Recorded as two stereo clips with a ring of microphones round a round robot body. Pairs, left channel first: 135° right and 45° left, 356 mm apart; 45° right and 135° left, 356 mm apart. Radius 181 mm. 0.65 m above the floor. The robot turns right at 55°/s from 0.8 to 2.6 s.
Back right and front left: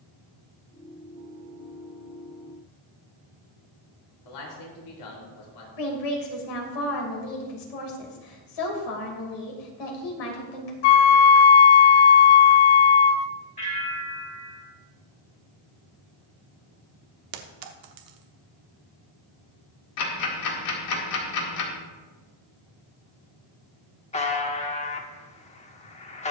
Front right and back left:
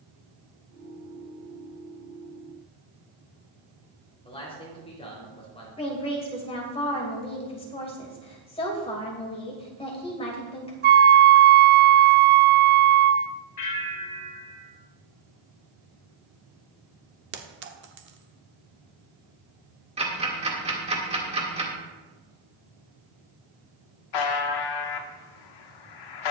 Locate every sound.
4.2 s a man speaking: 120° right, 3 m
5.8 s a woman speaking: 120° right, 2.5 m
10.8 s a flute: 160° right, 0.5 m
13.6 s a bell: 65° right, 3 m
17.3 s a clink: 75° left, 1.0 m
20.0 s ticking: 155° right, 2 m
24.1 s a buzzer: 65° right, 0.9 m